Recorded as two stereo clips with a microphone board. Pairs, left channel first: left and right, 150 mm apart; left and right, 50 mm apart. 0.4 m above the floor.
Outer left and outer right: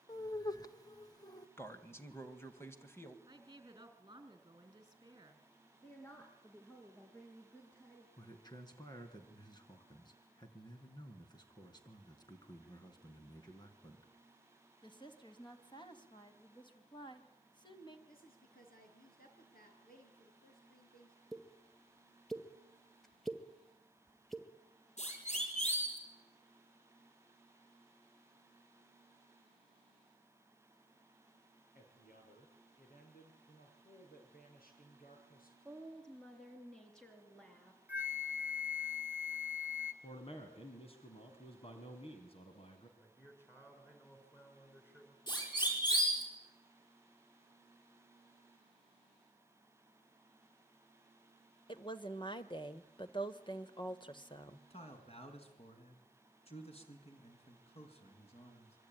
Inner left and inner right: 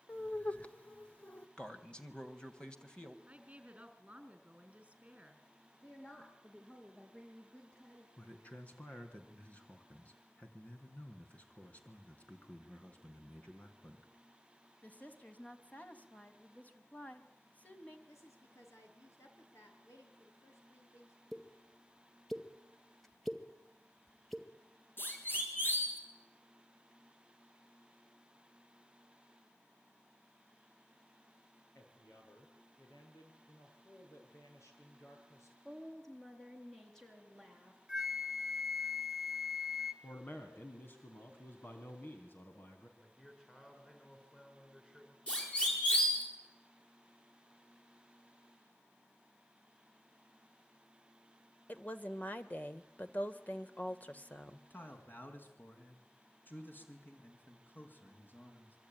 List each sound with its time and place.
0.1 s laughter: 25° left (ahead or behind), 1.5 m
1.6 s a man speaking: 15° left (ahead or behind), 2.5 m
3.3 s a woman speaking: 25° right (ahead or behind), 4.5 m
5.8 s a woman speaking: 15° left (ahead or behind), 4.5 m
8.2 s a man speaking: 30° left (ahead or behind), 4 m
14.8 s a woman speaking: 30° left (ahead or behind), 3 m
18.1 s a woman speaking: 75° left (ahead or behind), 6.5 m
21.3 s a pop: centre (ahead or behind), 2 m
25.0 s a siren: 50° left (ahead or behind), 5.5 m
31.8 s a man speaking: 75° left (ahead or behind), 8 m
35.6 s a woman speaking: 5° left (ahead or behind), 6 m
37.9 s a flute: 10° right (ahead or behind), 1.2 m
40.0 s a man speaking: 40° left (ahead or behind), 3.5 m
43.0 s a man speaking: 15° left (ahead or behind), 5 m
45.3 s a siren: 30° left (ahead or behind), 8.5 m
51.7 s a woman speaking: 30° left (ahead or behind), 1.6 m
54.7 s a man speaking: 40° left (ahead or behind), 5 m